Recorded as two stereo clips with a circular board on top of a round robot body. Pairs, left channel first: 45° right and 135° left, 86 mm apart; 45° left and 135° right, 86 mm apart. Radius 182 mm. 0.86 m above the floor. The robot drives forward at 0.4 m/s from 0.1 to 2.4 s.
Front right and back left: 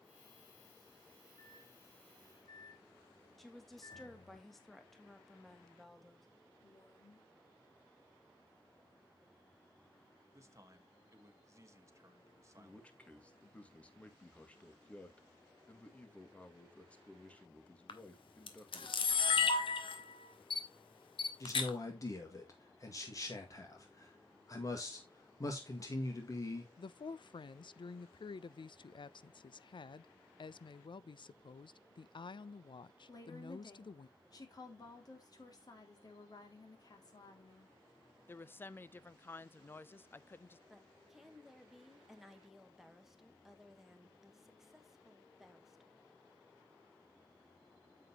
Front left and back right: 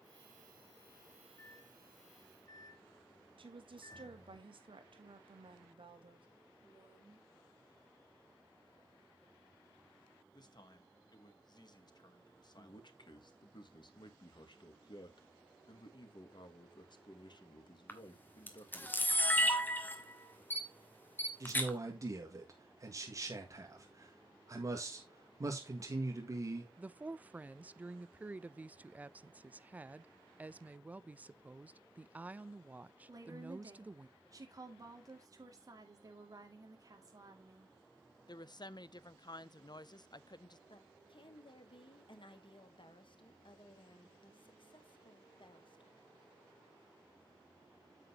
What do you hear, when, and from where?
1.4 s a microwave: 5° right, 2.5 m
3.4 s a woman speaking: 135° right, 1.9 m
6.6 s a woman speaking: 100° right, 5 m
10.3 s a man speaking: 80° left, 1.7 m
12.6 s a man speaking: 30° left, 2.0 m
17.9 s a camera shutter: 25° right, 1.5 m
21.4 s a man speaking: 90° right, 1.9 m
26.8 s a woman speaking: 65° right, 0.6 m
33.1 s a woman speaking: 85° right, 2.5 m
38.3 s a woman speaking: 15° left, 0.7 m
40.7 s a woman speaking: 50° left, 1.9 m